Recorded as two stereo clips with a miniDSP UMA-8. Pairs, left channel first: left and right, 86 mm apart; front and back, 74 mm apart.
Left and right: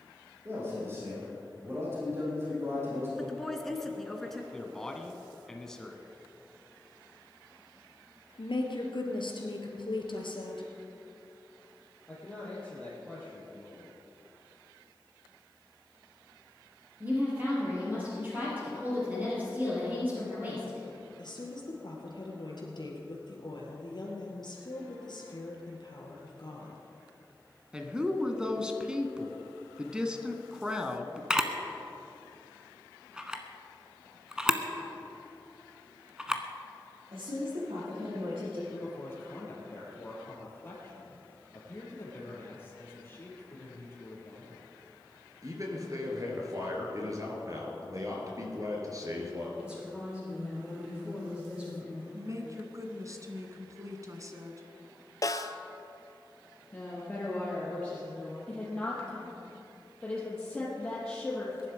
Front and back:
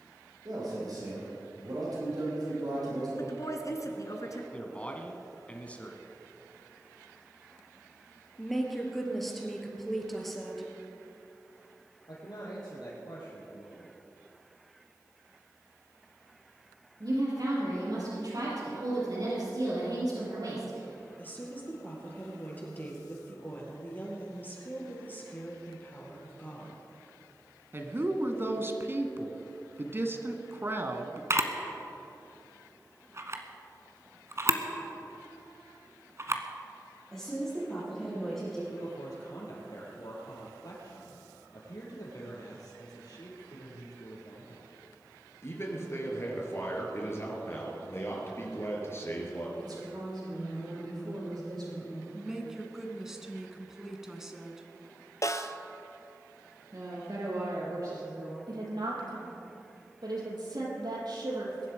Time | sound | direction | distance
0.5 | a man speaking | 150° right | 6 m
3.2 | a woman speaking | 5° left | 1.8 m
4.5 | a man speaking | 20° left | 1.2 m
8.4 | a woman speaking | 90° left | 2.5 m
12.1 | a man speaking | 15° left | 4 m
17.0 | a woman speaking | 155° right | 4.5 m
21.2 | a woman speaking | 65° left | 3.5 m
27.7 | a woman speaking | 165° right | 1.2 m
31.3 | a camera shutter | 165° right | 1.1 m
37.1 | a woman speaking | 90° right | 5.5 m
38.7 | a man speaking | 30° left | 4.5 m
45.4 | a man speaking | 50° right | 3 m
49.6 | a woman speaking | 170° right | 5.5 m
52.1 | a woman speaking | 100° right | 1.6 m
55.2 | a snare drum | 45° left | 0.8 m
56.7 | a woman speaking | 160° left | 3 m
58.5 | a woman speaking | 170° left | 4.5 m